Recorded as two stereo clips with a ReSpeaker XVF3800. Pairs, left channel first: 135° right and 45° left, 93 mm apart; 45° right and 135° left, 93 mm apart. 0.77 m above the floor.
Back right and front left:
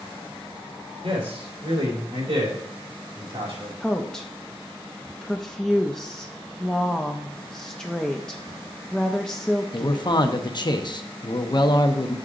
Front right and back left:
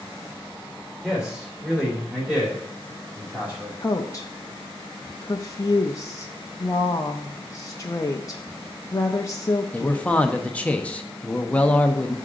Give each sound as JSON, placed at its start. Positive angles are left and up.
{"t": 1.0, "sound": "a man speaking", "azimuth_deg": 50, "distance_m": 3.0}
{"t": 3.8, "sound": "a woman speaking", "azimuth_deg": -55, "distance_m": 0.5}
{"t": 9.7, "sound": "a man speaking", "azimuth_deg": -120, "distance_m": 0.7}